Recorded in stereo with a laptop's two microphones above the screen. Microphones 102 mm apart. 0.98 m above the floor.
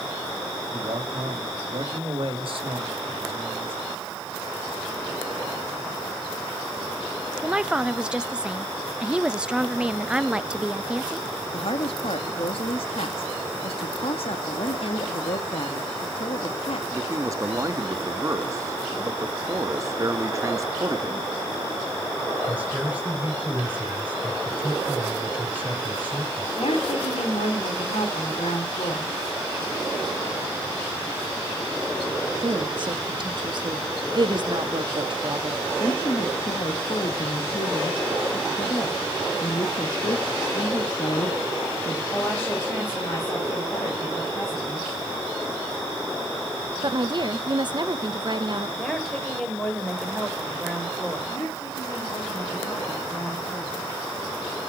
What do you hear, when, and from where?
0.7 s a man speaking: 60° right (ahead or behind), 2 m
7.4 s a woman speaking: 10° right (ahead or behind), 0.5 m
11.5 s a woman speaking: 65° left (ahead or behind), 1.4 m
16.9 s a man speaking: 30° right (ahead or behind), 1.5 m
22.4 s a man speaking: 15° right (ahead or behind), 5 m
26.6 s a woman speaking: 70° left (ahead or behind), 3.5 m
32.4 s a woman speaking: 50° right (ahead or behind), 1.8 m
35.8 s a woman speaking: 45° left (ahead or behind), 1.5 m
42.1 s a woman speaking: 20° left (ahead or behind), 5.5 m
46.8 s a woman speaking: 45° right (ahead or behind), 1.0 m
48.8 s a woman speaking: 5° left (ahead or behind), 5 m
51.3 s a woman speaking: 30° left (ahead or behind), 7.5 m